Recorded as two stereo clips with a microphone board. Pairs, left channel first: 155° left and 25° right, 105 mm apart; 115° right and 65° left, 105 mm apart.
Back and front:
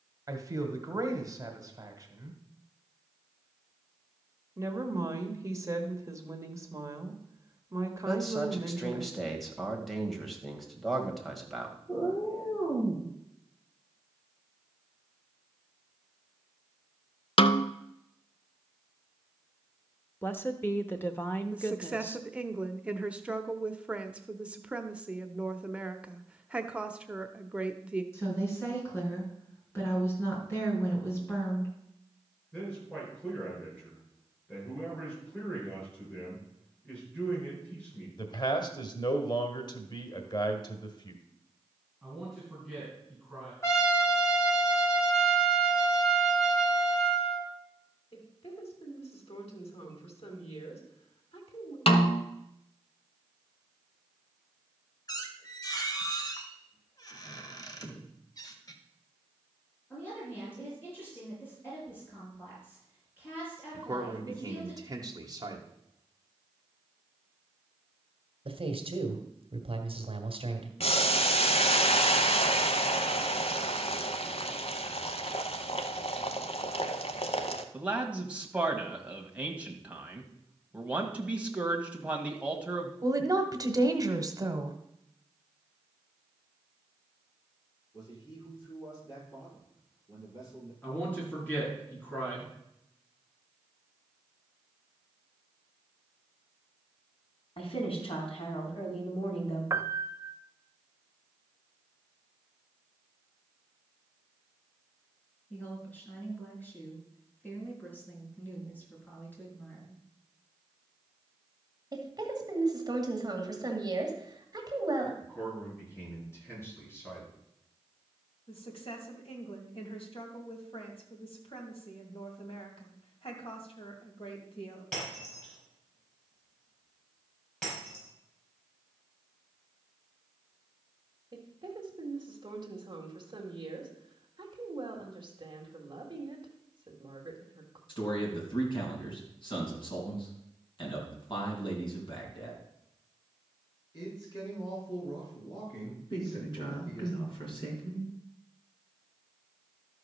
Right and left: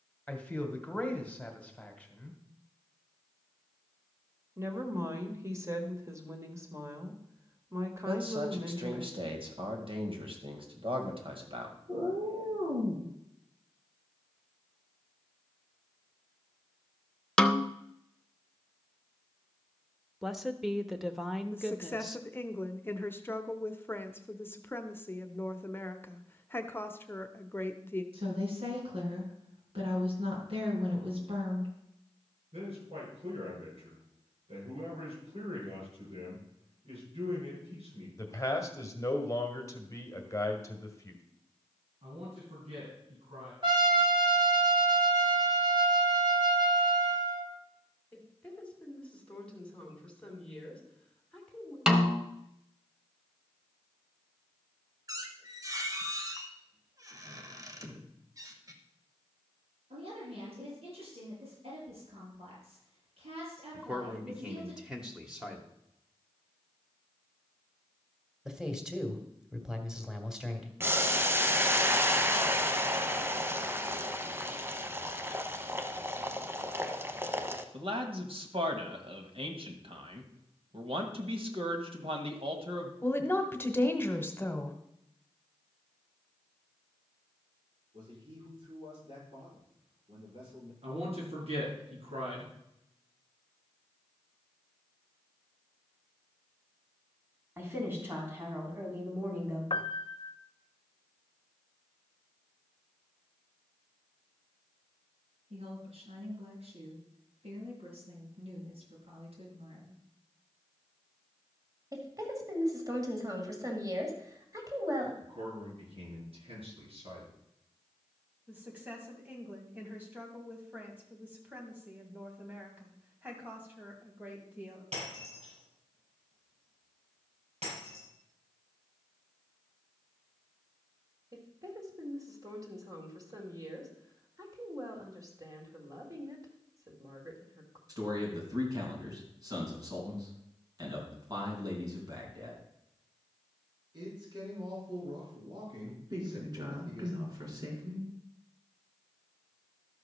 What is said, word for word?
I feel the greatest satisfaction. Never mind, he said with his winning smile. My But kind little such extreme mentor. states are dangerous things to dogmatize about. Blessed be the divine success of England in her struggle with France for the supremacy of North America had cost her a great deal. So they say, Claire, but I was not there when it was burned. That is quite clear, I venture, that whoever is clearing us to them is doing it piecemeal. The past is no longer to be a guide to the future. I want to forget it, he cried. If there has been Missus Thornton's home for some years, I can. On the other hand, it is interesting that this Oedipus complex, cast out of life, the courtroom became intensely silent. The face, too, replied Missus Lamb Lestrange. The lads of Sparta of ancient time were wont to be scourged upon the altar of... Will it not be too dangerous, though? Was it he who threw us that bottle when the vessel... I want to forget it, he cried. I finished Childe Harold early in the morning, though. Behold the shining black shoe, fairly bristling with newness for Polly to admire. If it has been Missus Thornton's home for some years, I can well... The courtroom became intensely silent. The success of England in her struggle with France for the supremacy of North America had cost her a great deal. If it has been Missus Thornton's home for some years, I can well understand her loving it, said Margaret in her... Story of the Three Calendars, Sons of Sultans, and of the Five Ladies of Baghdad. It's getting awful rough walking, said Delilah. Do not forsake me.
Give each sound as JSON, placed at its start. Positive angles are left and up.
{"t": 0.3, "sound": "a man speaking", "azimuth_deg": -45, "distance_m": 1.5}
{"t": 4.6, "sound": "a woman speaking", "azimuth_deg": 20, "distance_m": 1.6}
{"t": 8.1, "sound": "a man speaking", "azimuth_deg": 70, "distance_m": 2.0}
{"t": 11.9, "sound": "a cat meowing", "azimuth_deg": 80, "distance_m": 3.5}
{"t": 17.4, "sound": "a snare drum", "azimuth_deg": 165, "distance_m": 0.5}
{"t": 20.2, "sound": "a woman speaking", "azimuth_deg": 150, "distance_m": 0.8}
{"t": 21.5, "sound": "a woman speaking", "azimuth_deg": -85, "distance_m": 0.8}
{"t": 28.1, "sound": "a woman speaking", "azimuth_deg": 95, "distance_m": 4.5}
{"t": 32.5, "sound": "a man speaking", "azimuth_deg": 80, "distance_m": 7.0}
{"t": 38.2, "sound": "a man speaking", "azimuth_deg": -165, "distance_m": 1.6}
{"t": 42.0, "sound": "a man speaking", "azimuth_deg": 70, "distance_m": 5.0}
{"t": 43.6, "sound": "a trumpet", "azimuth_deg": 100, "distance_m": 2.5}
{"t": 48.1, "sound": "a woman speaking", "azimuth_deg": 170, "distance_m": 3.0}
{"t": 51.9, "sound": "a snare drum", "azimuth_deg": 150, "distance_m": 1.2}
{"t": 55.1, "sound": "a squeak", "azimuth_deg": 115, "distance_m": 1.3}
{"t": 59.9, "sound": "a woman speaking", "azimuth_deg": 90, "distance_m": 6.0}
{"t": 63.7, "sound": "a man speaking", "azimuth_deg": -10, "distance_m": 1.3}
{"t": 68.5, "sound": "a man speaking", "azimuth_deg": -15, "distance_m": 1.7}
{"t": 70.8, "sound": "boiling", "azimuth_deg": 135, "distance_m": 0.8}
{"t": 77.7, "sound": "a man speaking", "azimuth_deg": 55, "distance_m": 1.8}
{"t": 83.0, "sound": "a woman speaking", "azimuth_deg": -55, "distance_m": 1.2}
{"t": 87.9, "sound": "a man speaking", "azimuth_deg": 100, "distance_m": 7.0}
{"t": 90.8, "sound": "a man speaking", "azimuth_deg": 85, "distance_m": 5.0}
{"t": 97.6, "sound": "a woman speaking", "azimuth_deg": 135, "distance_m": 3.5}
{"t": 99.7, "sound": "a piano", "azimuth_deg": -85, "distance_m": 0.5}
{"t": 105.5, "sound": "a woman speaking", "azimuth_deg": 85, "distance_m": 4.0}
{"t": 111.9, "sound": "a woman speaking", "azimuth_deg": 20, "distance_m": 2.0}
{"t": 115.2, "sound": "a man speaking", "azimuth_deg": 90, "distance_m": 6.0}
{"t": 118.5, "sound": "a woman speaking", "azimuth_deg": 140, "distance_m": 2.5}
{"t": 124.9, "sound": "breaking glass", "azimuth_deg": 75, "distance_m": 6.0}
{"t": 131.3, "sound": "a woman speaking", "azimuth_deg": 20, "distance_m": 1.8}
{"t": 137.9, "sound": "a man speaking", "azimuth_deg": 120, "distance_m": 3.5}
{"t": 143.9, "sound": "a man speaking", "azimuth_deg": 110, "distance_m": 5.0}
{"t": 146.1, "sound": "a man speaking", "azimuth_deg": 115, "distance_m": 4.5}